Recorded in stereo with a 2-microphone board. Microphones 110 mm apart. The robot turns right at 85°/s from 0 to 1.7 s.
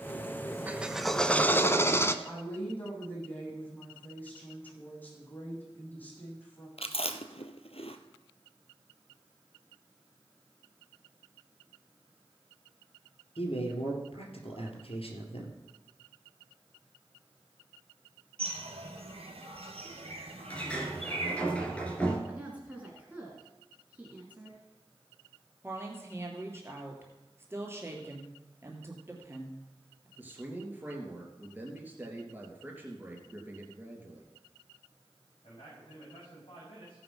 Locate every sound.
0.7 s a drill: 35° right, 0.7 m; by 2.1 s 55° left, 0.7 m
2.2 s a woman speaking: 20° left (ahead or behind), 7 m
6.8 s chewing: 70° left (ahead or behind), 1.0 m
13.4 s a man speaking: 65° left (ahead or behind), 3 m
18.4 s a bird: 70° right (ahead or behind), 3 m
20.5 s a sliding door: 10° left (ahead or behind), 2.5 m
22.3 s a woman speaking: 15° right (ahead or behind), 1.7 m
25.6 s a woman speaking: 25° right (ahead or behind), 3 m
30.2 s a man speaking: 20° right (ahead or behind), 3 m
35.4 s a man speaking: 60° left (ahead or behind), 7 m